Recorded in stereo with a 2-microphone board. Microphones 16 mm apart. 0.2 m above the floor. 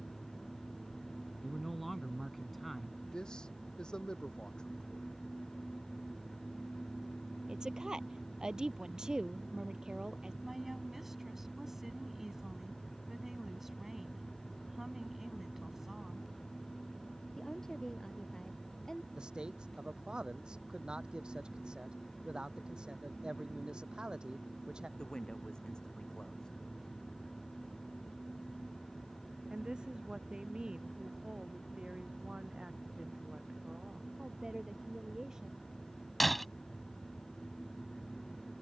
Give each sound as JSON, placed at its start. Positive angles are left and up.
{"t": 1.4, "sound": "a man speaking", "side_deg": 5}
{"t": 3.1, "sound": "a man speaking", "side_deg": 60}
{"t": 7.5, "sound": "a woman speaking", "side_deg": -50}
{"t": 10.4, "sound": "a woman speaking", "side_deg": -20}
{"t": 17.4, "sound": "a woman speaking", "side_deg": 35}
{"t": 19.1, "sound": "a man speaking", "side_deg": -70}
{"t": 25.0, "sound": "a woman speaking", "side_deg": 50}
{"t": 29.5, "sound": "a woman speaking", "side_deg": -65}
{"t": 34.2, "sound": "a woman speaking", "side_deg": -45}
{"t": 36.2, "sound": "breaking glass", "side_deg": 10}